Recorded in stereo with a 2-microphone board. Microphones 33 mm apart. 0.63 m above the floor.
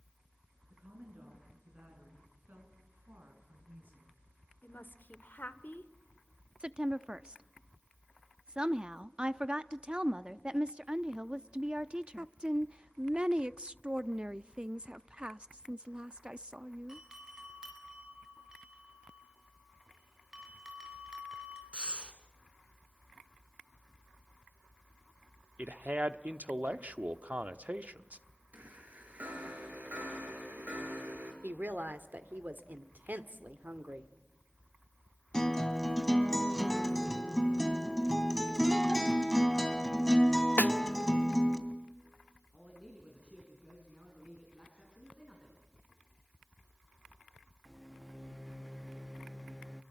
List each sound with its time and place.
0.7 s a woman speaking: 80° right, 8.5 m; by 4.2 s 75° right (ahead or behind), 5.5 m
4.6 s a woman speaking: 70° left (ahead or behind), 1.6 m
6.6 s a woman speaking: 30° right (ahead or behind), 0.8 m
12.2 s a woman speaking: 30° right (ahead or behind), 0.6 m
16.9 s a doorbell: 20° right (ahead or behind), 8 m
21.7 s breathing: 35° right (ahead or behind), 2.5 m
25.6 s a man speaking: 50° right (ahead or behind), 1.0 m
28.5 s a chime: 55° right (ahead or behind), 6.5 m
31.4 s a woman speaking: 65° right (ahead or behind), 1.6 m
35.3 s a guitar: 15° left (ahead or behind), 2.5 m
40.6 s a snare drum: 50° left (ahead or behind), 0.8 m
42.5 s a man speaking: 35° right (ahead or behind), 5.5 m
47.6 s a microwave: 5° left (ahead or behind), 0.7 m